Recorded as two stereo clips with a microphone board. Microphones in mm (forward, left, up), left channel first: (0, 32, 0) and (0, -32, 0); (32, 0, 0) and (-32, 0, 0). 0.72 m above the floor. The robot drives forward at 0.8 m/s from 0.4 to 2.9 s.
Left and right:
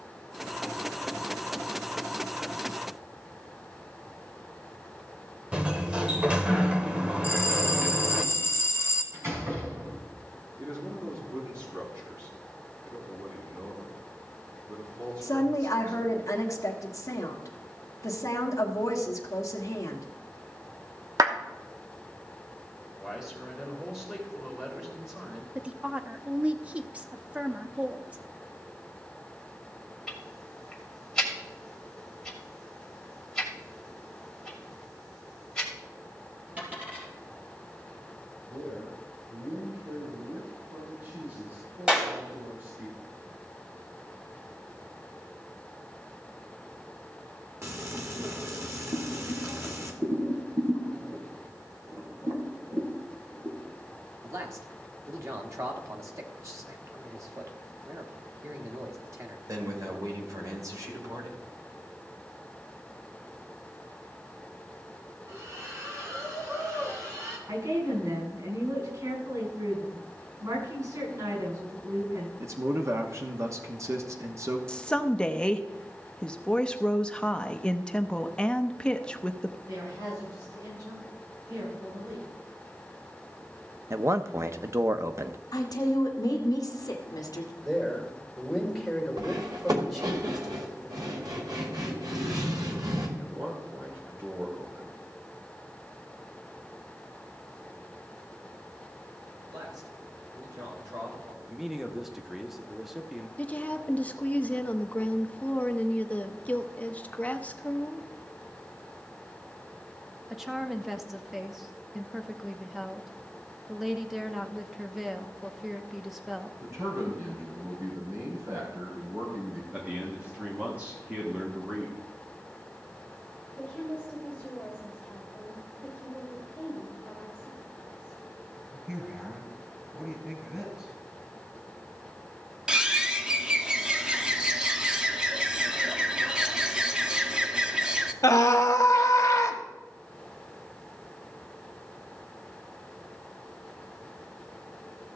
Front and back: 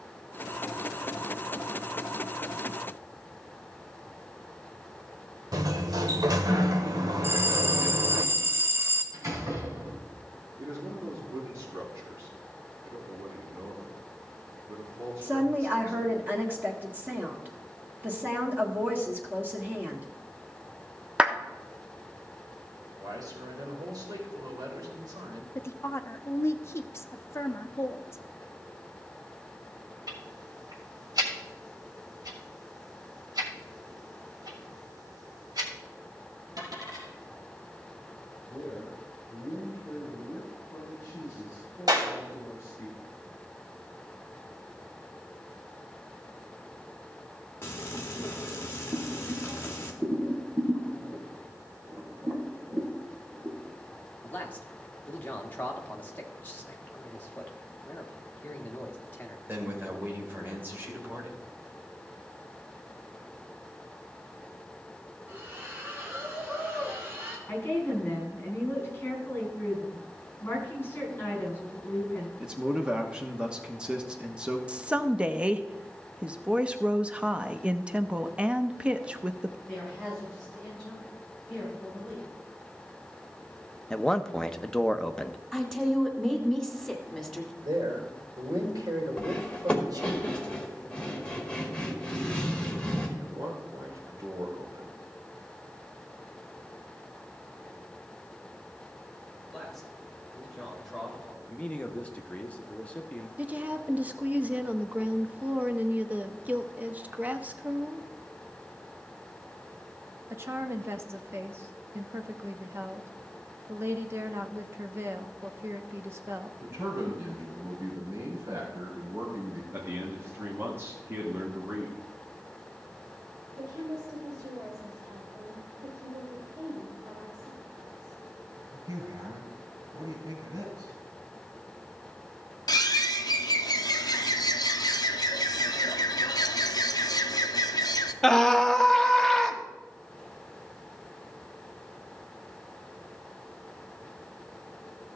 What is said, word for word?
Suddenly I heard an unexpected sound, the sound of voices close at hand. Why, sir, I got a whole slate full of letters inside. But the otter only keeps a firmer hold. There, the wind heard the lip of the cheeses pull out of steam. At last, Little John trod upon a stick which snapped under his foot, never hearing the noise of the tenor. Then, without waiting for an answer, she departed. I gave him them, and he looked carefully through them, marking certain items with a blue pen. Its mode of action thus consists in so... Someday, his voice rose high in tempo and pitch with the... There has a stand here for the lead. At one point, a door opened. I tell you, it made me sick, mister. There, the wind carried a whiff of the cheese. At one point, a door opened. Last, Little John trod upon. The meaning of this decree is that the recipient... Did you happen to squeeze in on the ground floor in any of the gilt-edged grass, Colonel? A charm invests a face, imperfectly beheld. The lady dare not lift her veil, for fear it be dispelled. The turban engine will be the main factor in working the... At the end of three months, he had learned to read. The chemist of Mister Royson's captain could deliver the payment of our sacrifice. You have? What do you think of this? Ah!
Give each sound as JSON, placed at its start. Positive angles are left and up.
{"t": 5.5, "sound": "a sliding door", "azimuth_deg": -165, "distance_m": 1.0}
{"t": 7.2, "sound": "a bell", "azimuth_deg": 135, "distance_m": 1.2}
{"t": 9.1, "sound": "a door slam", "azimuth_deg": -140, "distance_m": 3.5}
{"t": 10.6, "sound": "a man speaking", "azimuth_deg": -130, "distance_m": 5.5}
{"t": 15.2, "sound": "a woman speaking", "azimuth_deg": 120, "distance_m": 1.3}
{"t": 21.2, "sound": "a clap", "azimuth_deg": -110, "distance_m": 1.0}
{"t": 23.0, "sound": "a man speaking", "azimuth_deg": -175, "distance_m": 3.0}
{"t": 25.6, "sound": "a woman speaking", "azimuth_deg": -25, "distance_m": 0.7}
{"t": 30.1, "sound": "ticking", "azimuth_deg": 175, "distance_m": 2.0}
{"t": 36.6, "sound": "a dropped coin", "azimuth_deg": -155, "distance_m": 4.0}
{"t": 38.5, "sound": "a man speaking", "azimuth_deg": -55, "distance_m": 3.0}
{"t": 41.9, "sound": "a clap", "azimuth_deg": -165, "distance_m": 3.0}
{"t": 47.6, "sound": "frying", "azimuth_deg": -50, "distance_m": 1.5}
{"t": 48.9, "sound": "boiling", "azimuth_deg": -120, "distance_m": 2.0}
{"t": 54.2, "sound": "a man speaking", "azimuth_deg": -60, "distance_m": 1.6}
{"t": 59.5, "sound": "a man speaking", "azimuth_deg": -120, "distance_m": 2.5}
{"t": 65.3, "sound": "a splash", "azimuth_deg": -125, "distance_m": 2.5}
{"t": 67.5, "sound": "a woman speaking", "azimuth_deg": -60, "distance_m": 6.0}
{"t": 72.4, "sound": "a man speaking", "azimuth_deg": -110, "distance_m": 1.1}
{"t": 74.7, "sound": "a woman speaking", "azimuth_deg": 140, "distance_m": 0.6}
{"t": 79.7, "sound": "a man speaking", "azimuth_deg": -80, "distance_m": 6.0}
{"t": 83.9, "sound": "a man speaking", "azimuth_deg": -80, "distance_m": 0.6}
{"t": 85.5, "sound": "a woman speaking", "azimuth_deg": 95, "distance_m": 1.7}
{"t": 87.6, "sound": "a man speaking", "azimuth_deg": 180, "distance_m": 2.5}
{"t": 89.2, "sound": "cutlery clinking", "azimuth_deg": -75, "distance_m": 1.8}
{"t": 93.2, "sound": "a man speaking", "azimuth_deg": -145, "distance_m": 3.0}
{"t": 99.4, "sound": "a man speaking", "azimuth_deg": -90, "distance_m": 3.5}
{"t": 101.5, "sound": "a man speaking", "azimuth_deg": -5, "distance_m": 0.9}
{"t": 103.4, "sound": "a woman speaking", "azimuth_deg": 135, "distance_m": 0.7}
{"t": 110.3, "sound": "a woman speaking", "azimuth_deg": -175, "distance_m": 0.8}
{"t": 116.6, "sound": "a man speaking", "azimuth_deg": -130, "distance_m": 5.0}
{"t": 119.7, "sound": "a man speaking", "azimuth_deg": -150, "distance_m": 1.5}
{"t": 123.5, "sound": "a woman speaking", "azimuth_deg": 170, "distance_m": 2.5}
{"t": 128.7, "sound": "a man speaking", "azimuth_deg": -170, "distance_m": 5.5}
{"t": 132.7, "sound": "a bird", "azimuth_deg": -15, "distance_m": 0.6}
{"t": 138.2, "sound": "a scream", "azimuth_deg": 80, "distance_m": 1.4}